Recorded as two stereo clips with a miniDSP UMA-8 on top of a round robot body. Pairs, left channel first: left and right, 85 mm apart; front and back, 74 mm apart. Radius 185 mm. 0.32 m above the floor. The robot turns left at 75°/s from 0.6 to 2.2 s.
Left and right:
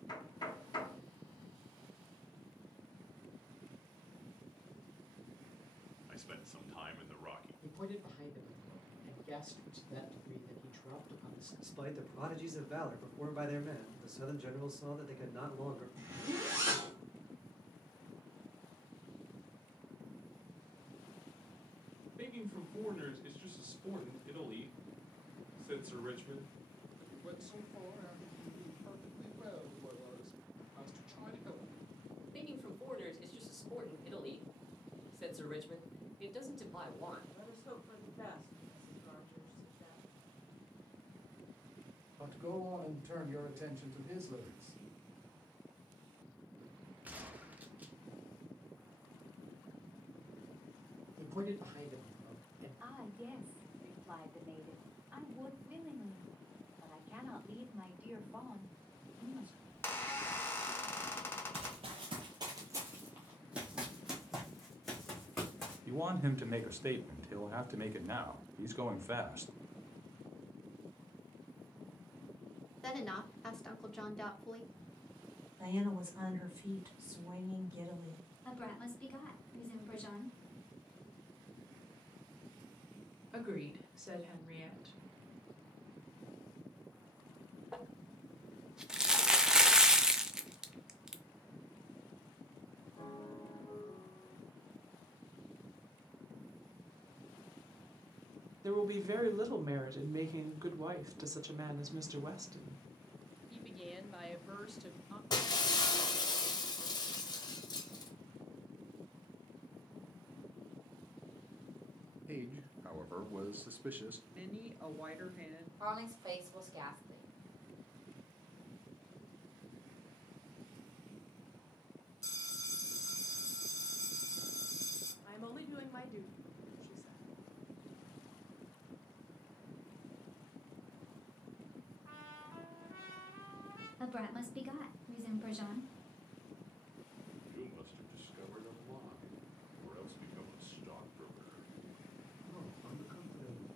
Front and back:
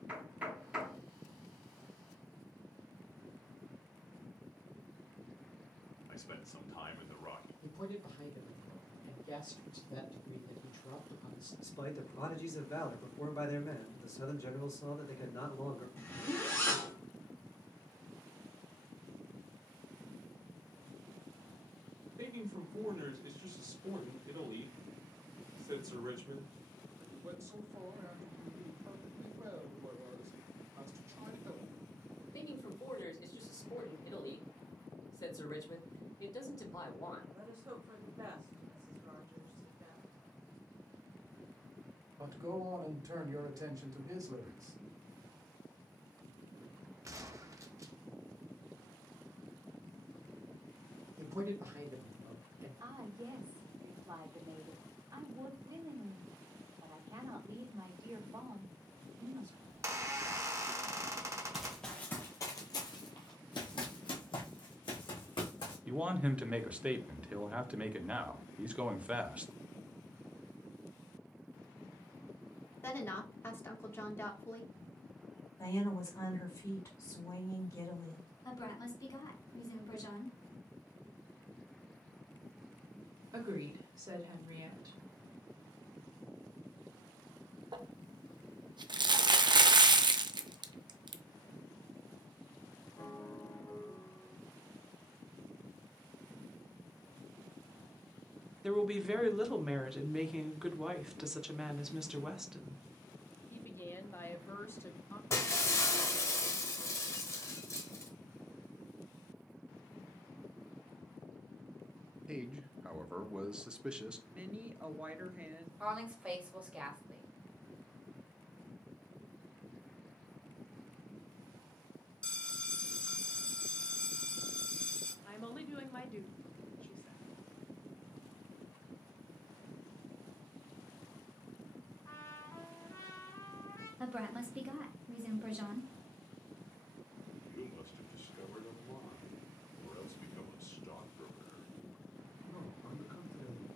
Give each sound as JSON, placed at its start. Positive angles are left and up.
{"t": 0.1, "sound": "knocking", "azimuth_deg": 110, "distance_m": 1.6}
{"t": 6.1, "sound": "a man speaking", "azimuth_deg": -10, "distance_m": 1.2}
{"t": 7.6, "sound": "a man speaking", "azimuth_deg": 15, "distance_m": 2.0}
{"t": 11.6, "sound": "a man speaking", "azimuth_deg": -10, "distance_m": 2.0}
{"t": 16.0, "sound": "a zipper", "azimuth_deg": -45, "distance_m": 1.9}
{"t": 22.2, "sound": "a man speaking", "azimuth_deg": -160, "distance_m": 2.0}
{"t": 27.0, "sound": "a man speaking", "azimuth_deg": -170, "distance_m": 1.6}
{"t": 32.3, "sound": "a man speaking", "azimuth_deg": 0, "distance_m": 2.0}
{"t": 37.3, "sound": "a woman speaking", "azimuth_deg": 150, "distance_m": 1.6}
{"t": 42.2, "sound": "a man speaking", "azimuth_deg": -150, "distance_m": 2.5}
{"t": 47.0, "sound": "a gunshot", "azimuth_deg": -155, "distance_m": 1.0}
{"t": 51.2, "sound": "a man speaking", "azimuth_deg": -140, "distance_m": 1.6}
{"t": 52.8, "sound": "a woman speaking", "azimuth_deg": -160, "distance_m": 2.5}
{"t": 59.7, "sound": "a squeak", "azimuth_deg": 145, "distance_m": 1.1}
{"t": 61.5, "sound": "running footsteps", "azimuth_deg": -95, "distance_m": 0.7}
{"t": 65.9, "sound": "a man speaking", "azimuth_deg": -120, "distance_m": 0.9}
{"t": 72.8, "sound": "a woman speaking", "azimuth_deg": 5, "distance_m": 1.4}
{"t": 75.6, "sound": "a woman speaking", "azimuth_deg": -40, "distance_m": 2.5}
{"t": 78.5, "sound": "a woman speaking", "azimuth_deg": 10, "distance_m": 2.5}
{"t": 83.3, "sound": "a woman speaking", "azimuth_deg": -175, "distance_m": 2.0}
{"t": 87.7, "sound": "crumpling", "azimuth_deg": -175, "distance_m": 0.6}
{"t": 93.0, "sound": "a piano", "azimuth_deg": 50, "distance_m": 0.8}
{"t": 98.6, "sound": "a woman speaking", "azimuth_deg": -100, "distance_m": 1.1}
{"t": 103.5, "sound": "a woman speaking", "azimuth_deg": -5, "distance_m": 0.9}
{"t": 105.3, "sound": "breaking glass", "azimuth_deg": 50, "distance_m": 0.9}
{"t": 112.3, "sound": "a man speaking", "azimuth_deg": -120, "distance_m": 0.9}
{"t": 114.3, "sound": "a woman speaking", "azimuth_deg": -145, "distance_m": 0.9}
{"t": 115.8, "sound": "a woman speaking", "azimuth_deg": -115, "distance_m": 2.0}
{"t": 122.2, "sound": "a bell", "azimuth_deg": 70, "distance_m": 1.0}
{"t": 125.2, "sound": "a woman speaking", "azimuth_deg": 60, "distance_m": 1.0}
{"t": 132.1, "sound": "a trumpet", "azimuth_deg": -35, "distance_m": 3.0}
{"t": 134.0, "sound": "a woman speaking", "azimuth_deg": -150, "distance_m": 1.2}
{"t": 137.4, "sound": "a man speaking", "azimuth_deg": -35, "distance_m": 1.5}
{"t": 142.5, "sound": "a man speaking", "azimuth_deg": 40, "distance_m": 1.7}